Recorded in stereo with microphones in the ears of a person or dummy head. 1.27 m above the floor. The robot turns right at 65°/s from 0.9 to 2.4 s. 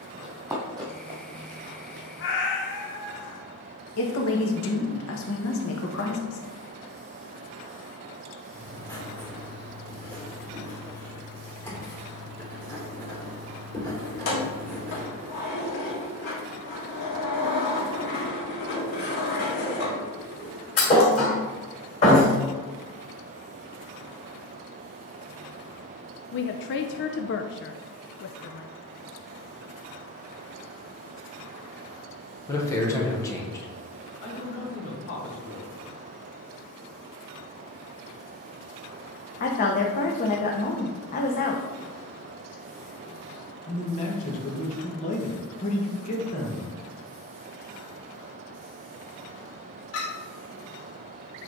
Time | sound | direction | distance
0.2 | running footsteps | 15° right (ahead or behind) | 2 m
2.2 | a cat meowing | 65° left (ahead or behind) | 1.4 m
4.0 | a woman speaking | 75° left (ahead or behind) | 1.4 m
8.5 | writing | 10° left (ahead or behind) | 2.5 m
14.1 | keys jangling | 50° left (ahead or behind) | 1.6 m
20.8 | a thud | 35° left (ahead or behind) | 2.5 m
26.3 | a woman speaking | 60° left (ahead or behind) | 0.5 m
32.5 | a man speaking | 20° left (ahead or behind) | 1.2 m
34.2 | a man speaking | 75° left (ahead or behind) | 2.5 m
39.4 | a woman speaking | 40° left (ahead or behind) | 0.7 m
43.7 | a man speaking | 40° left (ahead or behind) | 1.8 m
49.9 | a clink | 80° left | 2.5 m